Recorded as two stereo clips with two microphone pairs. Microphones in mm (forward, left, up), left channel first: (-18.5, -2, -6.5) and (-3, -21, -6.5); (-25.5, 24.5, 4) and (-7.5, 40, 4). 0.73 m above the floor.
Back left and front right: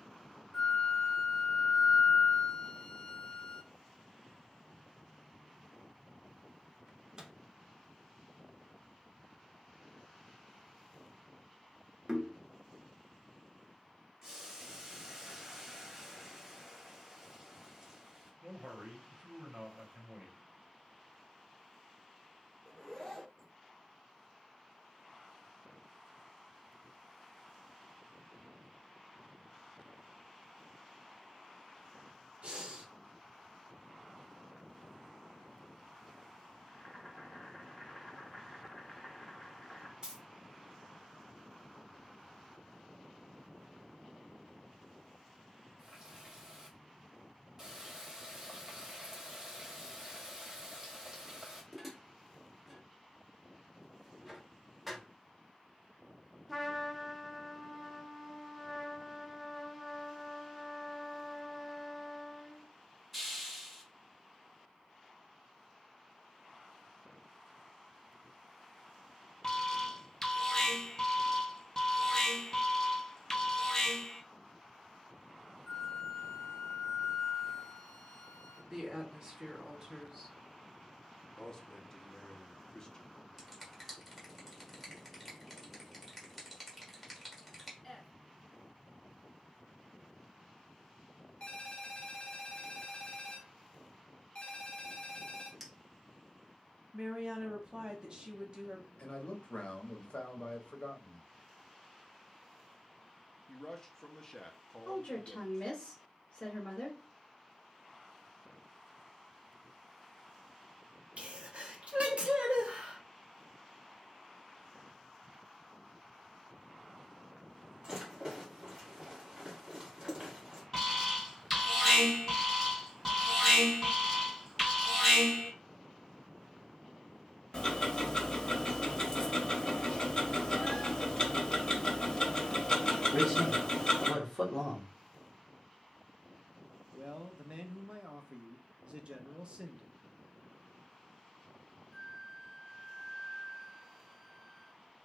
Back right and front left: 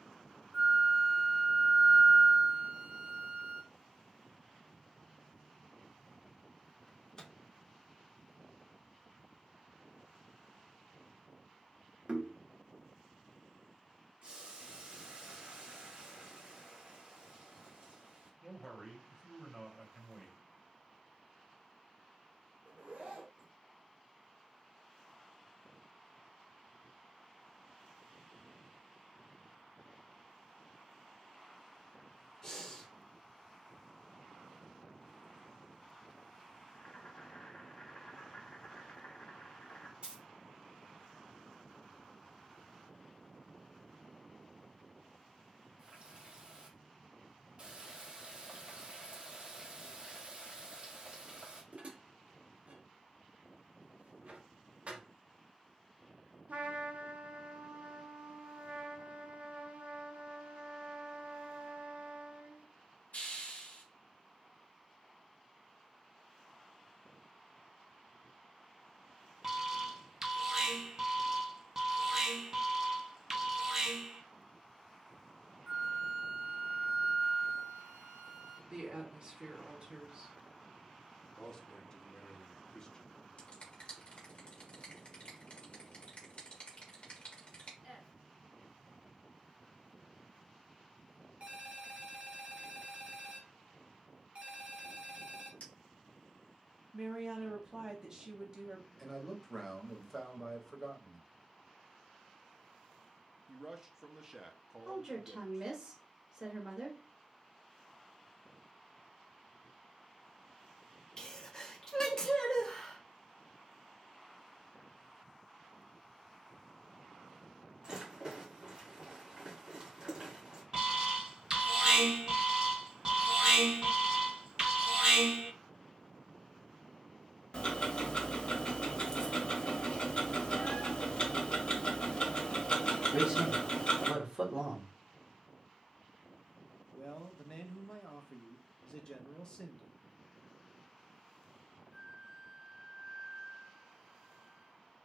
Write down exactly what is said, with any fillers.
Don't hurry. If you were not, I can wait. The atmosphere alters. Prospect of marrying a Christian. F. Mariana replied that she would do her... And I looked round and found I had forgotten. He rushed from the shack. Hold your tongue, miss, said her mother. About a foot long. Well, the man whom I offer you is a General Cinder.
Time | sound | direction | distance
0.5 | a flute | 70° left | 0.7 m
6.9 | a microwave | 95° right | 0.5 m
12.1 | knocking | 10° left | 1.0 m
14.2 | boiling | 15° left | 1.3 m
18.4 | a man speaking | 40° right | 1.1 m
22.6 | a zipper | 45° left | 1.4 m
32.4 | breathing | 70° right | 0.8 m
36.7 | boiling | 155° right | 0.7 m
40.0 | a dropped coin | 5° left | 1.8 m
45.8 | a running tap | 10° left | 1.2 m
51.7 | dishes clattering | 25° left | 0.7 m
56.5 | a trumpet | 30° left | 0.6 m
63.1 | a hiss | 145° right | 0.9 m
69.4 | an alarm | 85° left | 0.5 m
75.7 | a flute | 60° left | 1.6 m
78.7 | a woman speaking | 5° left | 2 m
81.3 | a man speaking | 175° left | 0.7 m
83.4 | a finger snap | 145° right | 1.1 m
87.8 | a woman speaking | 55° left | 1.9 m
91.4 | a ringtone | 80° left | 1.0 m
95.6 | a clink | 140° right | 0.6 m
96.9 | a woman speaking | 10° right | 0.9 m
99.0 | a man speaking | 140° left | 0.9 m
103.5 | a man speaking | 85° left | 0.5 m
104.8 | a woman speaking | 105° left | 0.8 m
111.2 | a sneeze | 75° right | 0.9 m
117.8 | a rattle | 5° right | 1.7 m
120.7 | an alarm | 40° left | 1.5 m
127.5 | ticking | straight behind | 0.7 m
133.1 | a man speaking | 60° left | 1.0 m
136.9 | a man speaking | 85° right | 0.6 m
141.9 | a flute | 30° left | 1.4 m